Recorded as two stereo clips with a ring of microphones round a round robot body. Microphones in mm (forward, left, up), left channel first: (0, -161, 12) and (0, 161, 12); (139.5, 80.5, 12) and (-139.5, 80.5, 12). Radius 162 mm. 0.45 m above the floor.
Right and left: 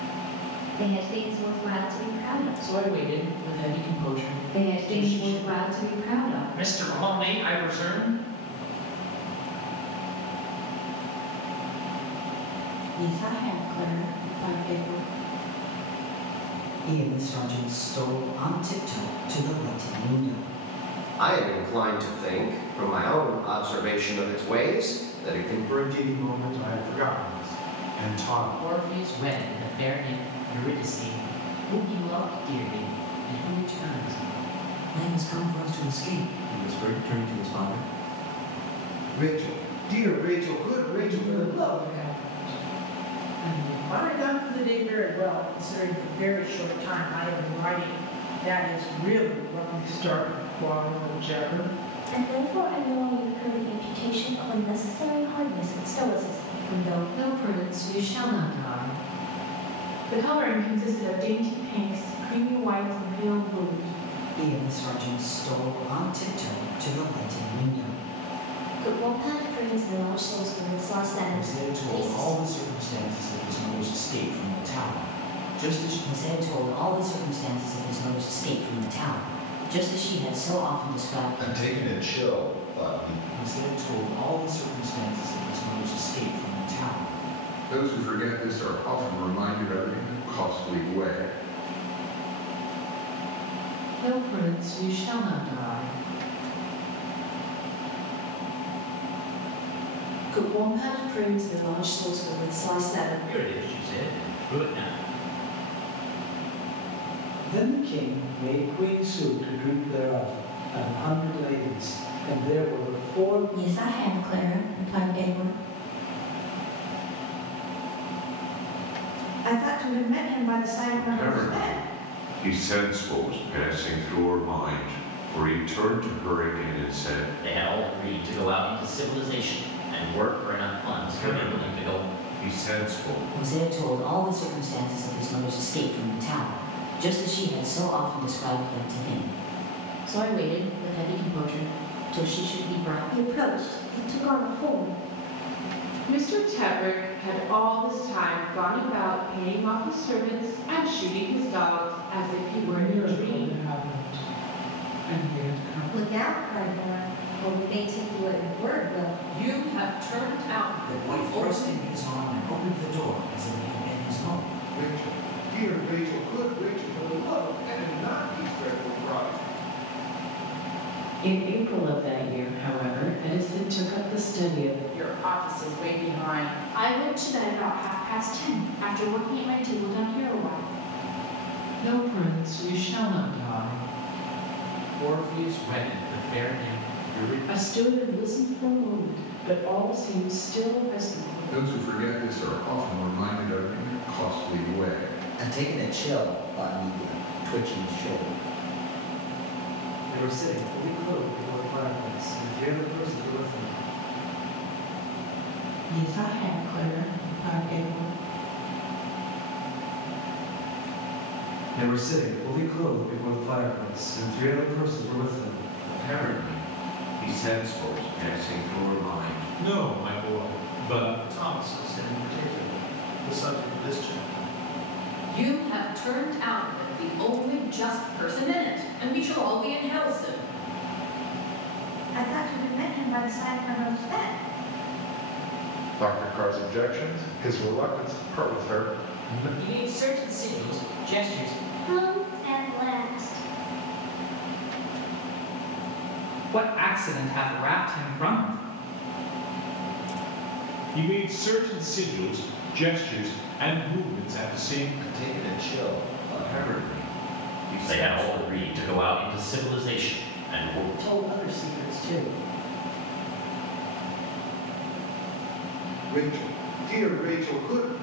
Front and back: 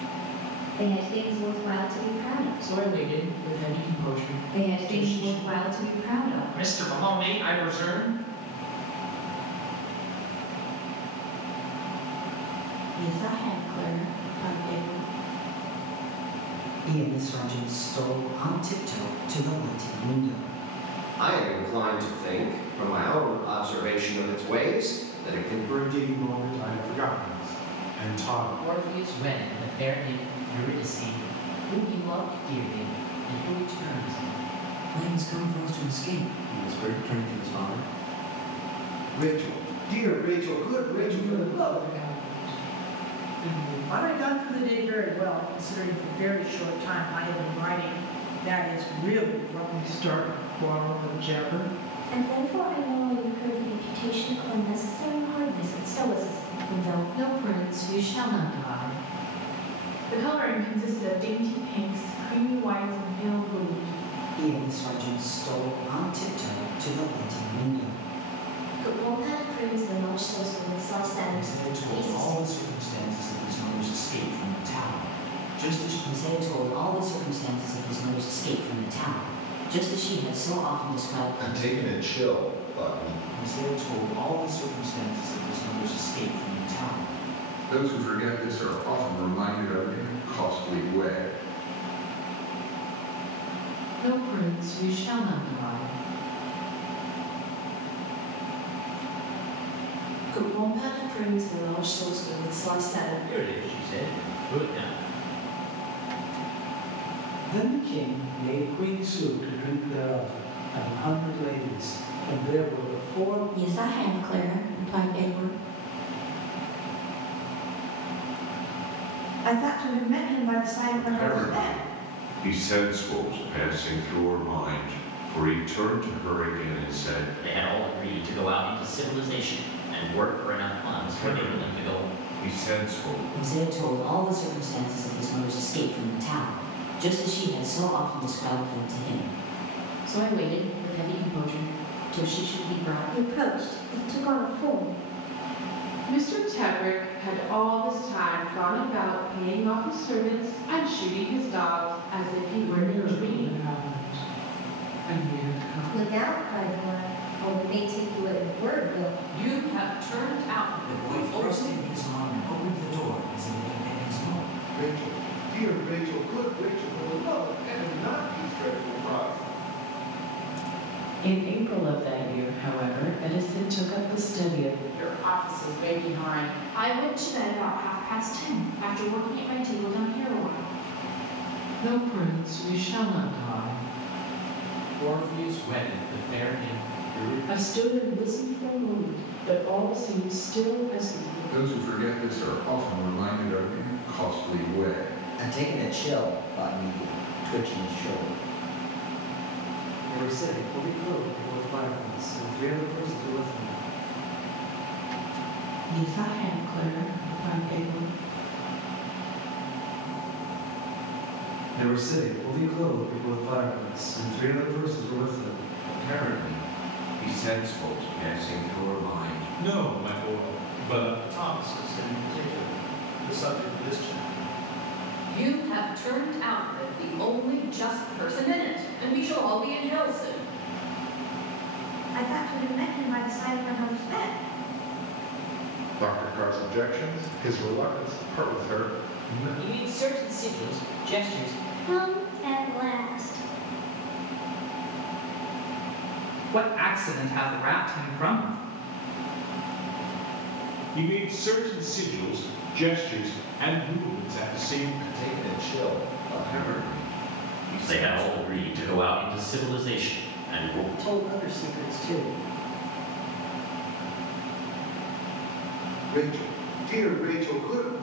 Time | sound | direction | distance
0.8 | a woman speaking | 40° left | 1.3 m
2.6 | a woman speaking | 30° right | 1.1 m
4.5 | a woman speaking | 25° right | 0.8 m
6.5 | a man speaking | 160° left | 1.6 m
12.9 | a woman speaking | 90° right | 0.8 m
16.9 | a man speaking | 170° left | 2.0 m
21.2 | a man speaking | 175° right | 0.8 m
25.7 | a man speaking | 110° left | 0.9 m
28.6 | a man speaking | 60° right | 1.3 m
34.9 | a man speaking | 175° right | 0.8 m
39.1 | a man speaking | 10° right | 1.5 m
41.0 | a woman speaking | 90° right | 0.9 m
43.9 | a woman speaking | 175° left | 1.8 m
49.7 | a woman speaking | 175° left | 1.7 m
52.1 | a woman speaking | 160° right | 1.6 m
57.1 | a woman speaking | 10° right | 1.1 m
60.1 | a woman speaking | 70° left | 1.1 m
64.4 | a man speaking | 150° left | 1.5 m
68.8 | a woman speaking | 155° right | 1.7 m
71.3 | a man speaking | 10° right | 1.3 m
76.0 | a man speaking | straight behind | 1.8 m
81.4 | a man speaking | 130° right | 1.5 m
83.3 | a man speaking | 70° left | 1.7 m
87.7 | a man speaking | 165° left | 1.8 m
94.0 | a woman speaking | 35° left | 0.9 m
100.3 | a woman speaking | 55° right | 1.2 m
103.3 | a man speaking | 145° right | 1.8 m
107.5 | a man speaking | 25° right | 1.0 m
113.5 | a woman speaking | 105° left | 1.0 m
119.5 | a woman speaking | 140° left | 1.0 m
121.0 | a man speaking | 5° left | 1.0 m
127.4 | a man speaking | 160° left | 1.7 m
131.0 | a man speaking | 135° right | 1.8 m
133.3 | a man speaking | 165° right | 0.9 m
140.1 | a woman speaking | 5° left | 0.7 m
143.1 | a woman speaking | 95° right | 0.8 m
146.1 | a woman speaking | 45° right | 0.8 m
152.6 | a woman speaking | 105° left | 0.9 m
155.9 | a woman speaking | 150° right | 0.9 m
159.3 | a woman speaking | 80° left | 1.0 m
160.9 | a man speaking | 15° right | 1.8 m
164.7 | a man speaking | 150° right | 1.0 m
171.2 | a woman speaking | 10° left | 1.4 m
174.9 | a woman speaking | 10° left | 0.9 m
176.7 | a woman speaking | 65° right | 1.0 m
181.8 | a woman speaking | 80° right | 0.7 m
185.0 | a man speaking | 165° left | 1.0 m
187.5 | a woman speaking | 80° right | 0.9 m
191.5 | a man speaking | 145° right | 0.9 m
195.4 | a man speaking | 25° left | 0.7 m
200.1 | a man speaking | 115° left | 0.8 m
205.9 | a woman speaking | 175° left | 1.8 m
211.8 | a man speaking | 110° right | 1.7 m
215.9 | a man speaking | 5° right | 1.7 m
219.6 | a man speaking | 160° left | 1.3 m
221.2 | a man speaking | 100° left | 1.4 m
225.3 | a woman speaking | 105° right | 1.2 m
232.1 | a woman speaking | 145° right | 1.8 m
236.0 | a man speaking | straight behind | 0.8 m
239.6 | a man speaking | 60° left | 1.6 m
241.9 | a woman speaking | 95° left | 0.8 m
246.5 | a man speaking | 150° right | 0.8 m
250.9 | a man speaking | 110° right | 1.7 m
255.0 | a man speaking | 30° left | 1.2 m
256.3 | a man speaking | 165° left | 0.8 m
257.9 | a man speaking | 170° right | 1.6 m
260.9 | a man speaking | 170° right | 1.8 m
266.1 | a man speaking | 15° right | 1.5 m